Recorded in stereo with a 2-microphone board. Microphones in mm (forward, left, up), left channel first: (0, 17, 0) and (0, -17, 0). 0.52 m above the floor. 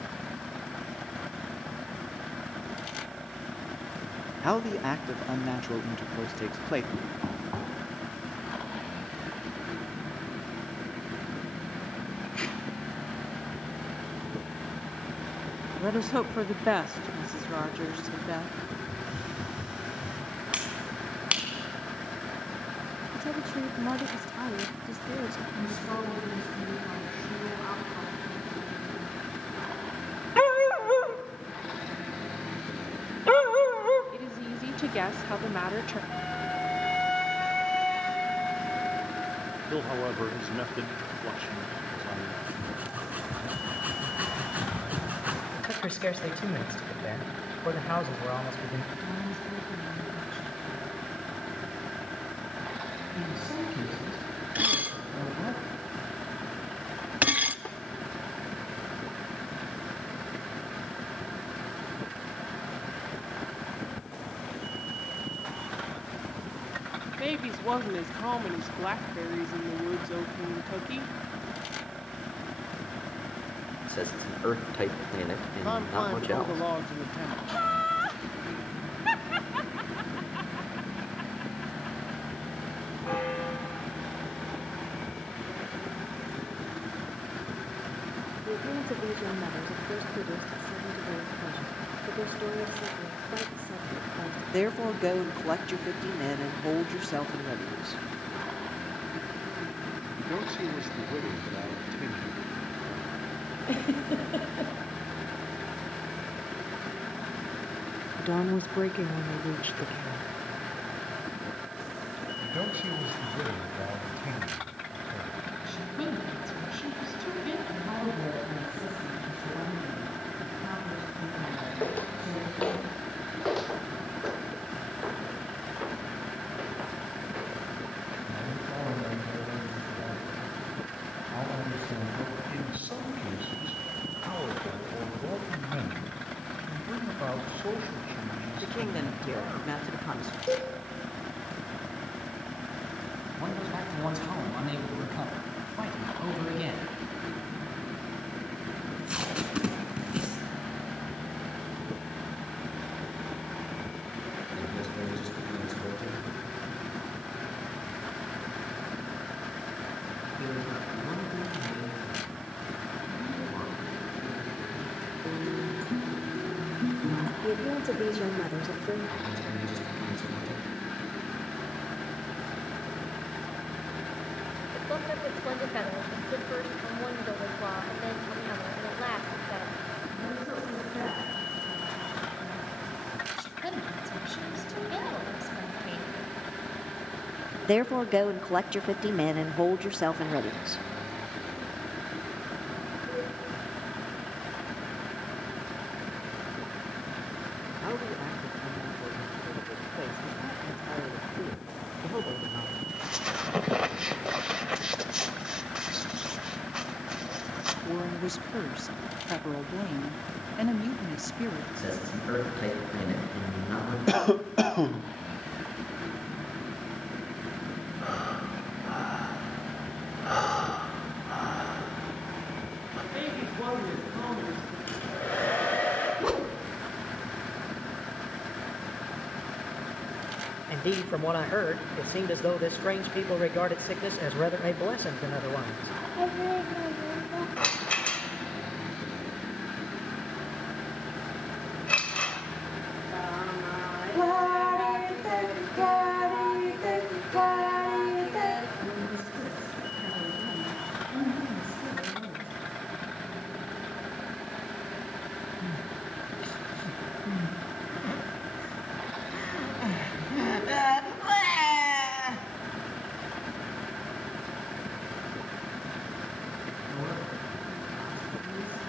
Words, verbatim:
How the act of unnatural intercourse takes place. Let us hope for the best, Missus Rogers, said Beth. To tell the truth, Marty was tired. His throat and the song was singing on shrill alcohol. It is easy to guess how the matter turned. Still, however, his method of flushing was unknown. It took her scarcely two minutes to get there, for the houses were almost within. In some cases, babies wasn't as common as blackberries in the woods, O Kentucky. Says it's an Earth-type planet and Time not much else. The logs in the tent. The appearance of these young lovers at first produced a sudden degree of pleasure, but their story of suffering quite suddenly caused. Therefore, go and collect your fifty men and hold yourself in readiness. Eudoxia was the widow of Valentinian. The dawn was breaking when they reached the camp. Eudoxia was the widow of Valentinian. She couldn't answer. She was too busy. Albert and Sissy was the one maid, and Copper's grandmother served the family. No, it's all I know until I learn this is the Bible. I'll understand how. In some cases, powerful or wealthy men can bring about social changes. The king then appeared, mounted upon a swift. One goes back to one's home, unable to recover, fighting it over again. And he has only just begun his courting? There is not one thing a man can offer. Even a word, if it were given. The appearance of these young mothers at first. And he has only just begun his courting? It fluffed up its splendid feathers and stood first on one gilded claw and then on the other, and at last it said, "Let us hope for the best, Missus Rogers," said Beth. She couldn't answer. She was too ill, explained Katie. Therefore, go and collect your fifty men and hold yourself in readiness. How the act of unnatural intercourse takes place is not entirely clear. The hobo did not. Warren was cursed, Pepperell blamed, and a mutinous spirit. Says it's an Earth-type planet and not much. Babies wasn't as common as. Indeed, from what I heard, it seemed as though this strange people regarded sickness as rather a blessing than otherwise. I've heard my grandpa. Warren was cursed, Pepperell blamed, and a mutinous spirit arose. However, he passed through his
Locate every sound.
4.4 s a man speaking: 5° left (ahead or behind), 0.9 m
6.9 s knocking: 70° right (ahead or behind), 4 m
12.3 s tape being pulled: 25° left (ahead or behind), 2.5 m
15.8 s a woman speaking: 25° right (ahead or behind), 0.7 m
18.9 s a hiss: 30° right (ahead or behind), 3.5 m
20.5 s a finger snap: 35° right (ahead or behind), 4 m
23.1 s a woman speaking: 20° right (ahead or behind), 0.8 m
25.6 s a man speaking: 40° left (ahead or behind), 5.5 m
30.4 s a dog barking: 50° left (ahead or behind), 1.1 m
34.1 s a woman speaking: 25° left (ahead or behind), 0.9 m
36.1 s a flute: 25° left (ahead or behind), 3 m
39.7 s a man speaking: 35° right (ahead or behind), 0.7 m
42.5 s sawing: 50° right (ahead or behind), 4 m
45.5 s a man speaking: 40° left (ahead or behind), 2.5 m
48.9 s a woman speaking: 25° left (ahead or behind), 4.5 m
53.1 s a man speaking: 30° right (ahead or behind), 3 m
54.5 s dishes clattering: 55° right (ahead or behind), 0.7 m
57.6 s a snare drum: 45° left (ahead or behind), 1.6 m
67.2 s a woman speaking: 15° right (ahead or behind), 0.7 m
73.9 s a man speaking: 45° left (ahead or behind), 1.7 m
75.6 s a man speaking: 25° left (ahead or behind), 0.7 m
77.5 s laughter: 10° left (ahead or behind), 0.7 m
83.0 s a bell: 70° left (ahead or behind), 5 m
88.5 s a woman speaking: 55° right (ahead or behind), 1.1 m
94.5 s a woman speaking: 10° right (ahead or behind), 0.9 m
100.2 s a man speaking: 30° right (ahead or behind), 1.2 m
103.7 s a giggle: 70° left (ahead or behind), 4 m
108.2 s a woman speaking: 50° left (ahead or behind), 0.9 m
112.4 s a man speaking: 55° right (ahead or behind), 3 m
115.7 s a woman speaking: 15° right (ahead or behind), 5.5 m
117.7 s a woman speaking: 65° right (ahead or behind), 5.5 m
121.8 s footsteps: 60° left (ahead or behind), 0.9 m; by 128.2 s 40° right (ahead or behind), 3.5 m
128.3 s a man speaking: 70° right (ahead or behind), 4 m
132.5 s a man speaking: 50° right (ahead or behind), 3 m
138.6 s a woman speaking: 30° left (ahead or behind), 1.9 m
140.5 s a cowbell: 30° left (ahead or behind), 7 m
143.4 s a man speaking: 25° right (ahead or behind), 4 m
148.8 s tape being pulled: 30° right (ahead or behind), 4 m
154.6 s a man speaking: 10° left (ahead or behind), 7.5 m
160.3 s a man speaking: 45° left (ahead or behind), 7 m
165.2 s a guitar: 70° right (ahead or behind), 1.2 m
167.4 s a woman speaking: 15° right (ahead or behind), 1.8 m
169.1 s a man speaking: 20° left (ahead or behind), 4.5 m
174.7 s a woman speaking: 30° left (ahead or behind), 2.5 m
180.2 s a woman speaking: 15° right (ahead or behind), 7 m
183.4 s a woman speaking: centre (ahead or behind), 3.5 m
187.7 s a woman speaking: 25° right (ahead or behind), 0.7 m
193.1 s a cowbell: 20° right (ahead or behind), 6 m
197.8 s a man speaking: 40° right (ahead or behind), 1.6 m
202.9 s a squeak: 25° right (ahead or behind), 1.4 m
207.8 s a woman speaking: centre (ahead or behind), 0.7 m
211.8 s a man speaking: 30° left (ahead or behind), 9 m
214.1 s a cough: 10° left (ahead or behind), 0.7 m
218.0 s breathing: 15° left (ahead or behind), 0.7 m
223.1 s a woman speaking: 50° right (ahead or behind), 6.5 m
224.9 s a hair dryer: 70° left (ahead or behind), 7.5 m
226.2 s a whoosh: 25° right (ahead or behind), 1.9 m
230.7 s a man speaking: 60° left (ahead or behind), 1.6 m
236.2 s singing: 30° right (ahead or behind), 1.3 m
237.6 s a rattle: 35° left (ahead or behind), 2.5 m
243.1 s singing: 10° right (ahead or behind), 1.0 m
248.8 s a woman speaking: 60° right (ahead or behind), 7.5 m
255.6 s crying: 35° left (ahead or behind), 2 m
266.9 s a man speaking: 60° right (ahead or behind), 5 m